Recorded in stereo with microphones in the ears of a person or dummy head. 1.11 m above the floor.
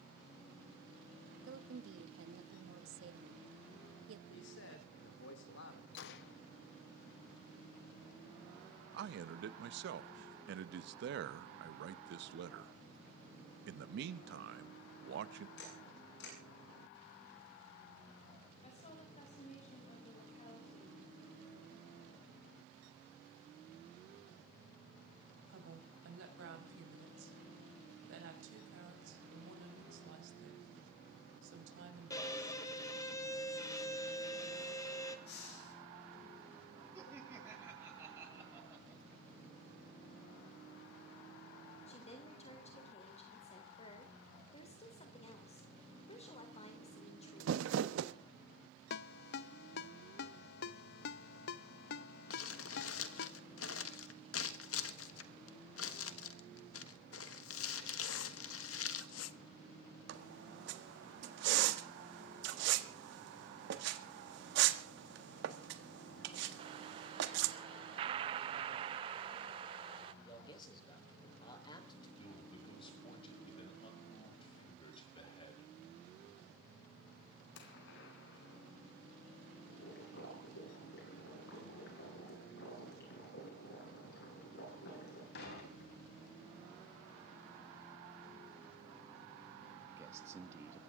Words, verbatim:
Though hindi ka nag-inusin, it He said, your voice loud. I entered it myself, and it is there I write this letter. In the meantime, watch it. I saw the fascination of the locality. I walk a nut round few minutes, then have two carrots and one onion sliced thick, some thyme and She then returned to the cage and said, Bird, there's still something else. Where shall I find the singing tree? Guesses got uh, aptitude. Louisville was fortunate with an unmarked finger to the head. Guests indeed.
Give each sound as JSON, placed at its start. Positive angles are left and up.
{"t": 1.4, "sound": "a woman speaking", "side_deg": -75, "distance_m": 1.9}
{"t": 4.3, "sound": "a man speaking", "side_deg": 70, "distance_m": 3.0}
{"t": 6.0, "sound": "a gunshot", "side_deg": 60, "distance_m": 0.6}
{"t": 8.9, "sound": "a man speaking", "side_deg": -65, "distance_m": 0.9}
{"t": 15.6, "sound": "a camera shutter", "side_deg": 70, "distance_m": 8.5}
{"t": 18.6, "sound": "a woman speaking", "side_deg": 35, "distance_m": 6.0}
{"t": 25.5, "sound": "a woman speaking", "side_deg": -80, "distance_m": 5.5}
{"t": 32.1, "sound": "a violin", "side_deg": 20, "distance_m": 1.5}
{"t": 35.3, "sound": "a hiss", "side_deg": 65, "distance_m": 4.0}
{"t": 36.9, "sound": "laughter", "side_deg": -15, "distance_m": 9.5}
{"t": 41.9, "sound": "a woman speaking", "side_deg": 35, "distance_m": 3.5}
{"t": 47.4, "sound": "crumpling", "side_deg": -85, "distance_m": 1.0}
{"t": 48.9, "sound": "a ringtone", "side_deg": 60, "distance_m": 0.5}
{"t": 52.3, "sound": "crumpling", "side_deg": 80, "distance_m": 1.3}
{"t": 58.0, "sound": "a squeak", "side_deg": 85, "distance_m": 0.8}
{"t": 60.1, "sound": "a squeak", "side_deg": -70, "distance_m": 1.6}
{"t": 66.6, "sound": "an explosion", "side_deg": -30, "distance_m": 0.6}
{"t": 70.2, "sound": "a man speaking", "side_deg": 25, "distance_m": 4.0}
{"t": 72.2, "sound": "a man speaking", "side_deg": 35, "distance_m": 6.5}
{"t": 77.5, "sound": "a gunshot", "side_deg": 70, "distance_m": 3.0}
{"t": 79.7, "sound": "boiling", "side_deg": 65, "distance_m": 7.0}
{"t": 85.3, "sound": "dishes clattering", "side_deg": 65, "distance_m": 4.5}
{"t": 89.9, "sound": "a man speaking", "side_deg": -15, "distance_m": 1.4}